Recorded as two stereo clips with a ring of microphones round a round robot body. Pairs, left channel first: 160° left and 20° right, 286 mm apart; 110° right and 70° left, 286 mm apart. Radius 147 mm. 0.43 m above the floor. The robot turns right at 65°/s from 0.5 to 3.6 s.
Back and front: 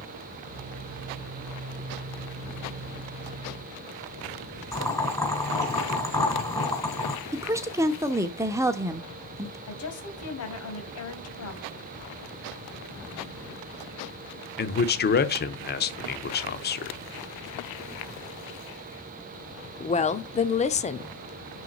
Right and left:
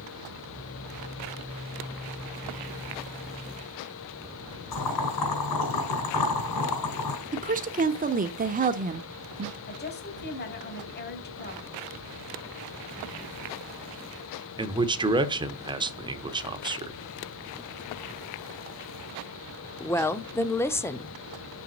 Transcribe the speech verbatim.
He pushed against the leaf that held him. I just sent you a letter on an errand to Rome. In which direction? Asked the English officer. Well, then listen.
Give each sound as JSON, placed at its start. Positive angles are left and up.
{"t": 4.7, "sound": "boiling", "azimuth_deg": -125, "distance_m": 6.0}
{"t": 7.3, "sound": "a woman speaking", "azimuth_deg": 50, "distance_m": 0.8}
{"t": 9.7, "sound": "a woman speaking", "azimuth_deg": -170, "distance_m": 3.0}
{"t": 14.6, "sound": "a man speaking", "azimuth_deg": 130, "distance_m": 1.1}
{"t": 19.8, "sound": "a woman speaking", "azimuth_deg": 180, "distance_m": 0.8}